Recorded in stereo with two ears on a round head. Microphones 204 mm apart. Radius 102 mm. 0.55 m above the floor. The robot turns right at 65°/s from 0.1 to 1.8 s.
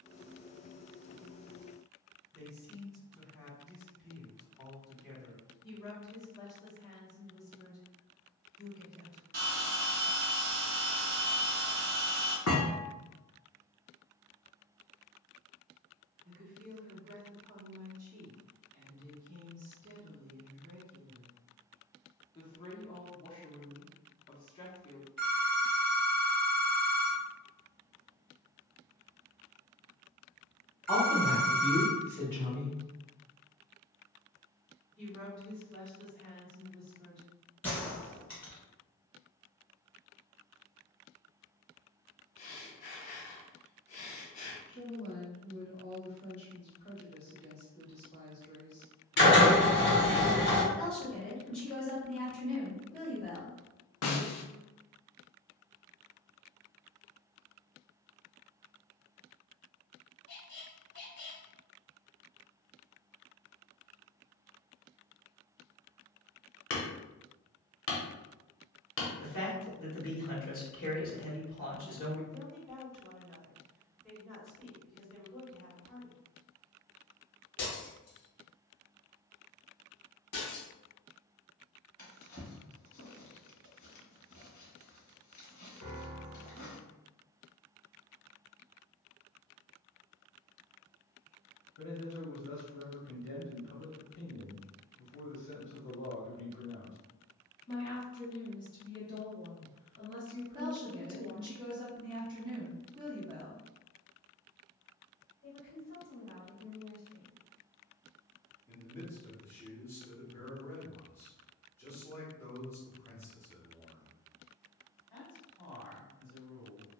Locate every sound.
2.3 s a man speaking: centre (ahead or behind), 1.5 m
5.6 s a woman speaking: 15° left (ahead or behind), 0.8 m
9.3 s a bell: 40° right (ahead or behind), 0.8 m
12.5 s a thud: 65° left (ahead or behind), 1.6 m
16.2 s a woman speaking: 35° right (ahead or behind), 0.9 m
22.4 s a woman speaking: 20° left (ahead or behind), 0.7 m
25.2 s a phone ringing: 5° left (ahead or behind), 1.3 m
30.9 s a woman speaking: 10° left (ahead or behind), 0.9 m
35.0 s a woman speaking: 5° left (ahead or behind), 1.3 m
37.6 s a gunshot: 10° left (ahead or behind), 1.3 m
42.4 s breathing: 35° left (ahead or behind), 0.6 m
44.7 s a woman speaking: 25° left (ahead or behind), 1.5 m
49.2 s a drill: 50° left (ahead or behind), 1.2 m
50.7 s a woman speaking: 5° left (ahead or behind), 1.3 m
54.0 s a snare drum: 70° left (ahead or behind), 0.5 m
60.3 s a squeak: 50° left (ahead or behind), 1.0 m
66.7 s hammering: 60° left (ahead or behind), 0.8 m
69.2 s a man speaking: 40° left (ahead or behind), 1.4 m
72.3 s a woman speaking: centre (ahead or behind), 1.3 m
77.6 s breaking glass: 70° left (ahead or behind), 1.3 m
82.0 s a drawer: 40° left (ahead or behind), 1.2 m
85.8 s a piano: 70° left (ahead or behind), 1.7 m
91.8 s a man speaking: 50° left (ahead or behind), 0.9 m
97.7 s a woman speaking: 20° left (ahead or behind), 1.1 m
100.5 s a woman speaking: 20° right (ahead or behind), 0.7 m
105.4 s a woman speaking: 40° left (ahead or behind), 1.9 m
108.7 s a man speaking: 10° left (ahead or behind), 0.9 m
115.1 s a man speaking: 25° left (ahead or behind), 2.0 m